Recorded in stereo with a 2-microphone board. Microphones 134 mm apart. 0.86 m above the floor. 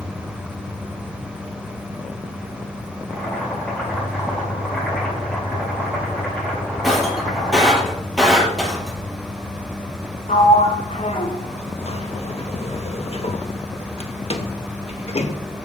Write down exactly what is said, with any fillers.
Door ten.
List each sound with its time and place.
3.1 s boiling: 10° left (ahead or behind), 6.5 m
6.8 s breaking glass: centre (ahead or behind), 5 m
10.3 s a sliding door: 50° left (ahead or behind), 1.1 m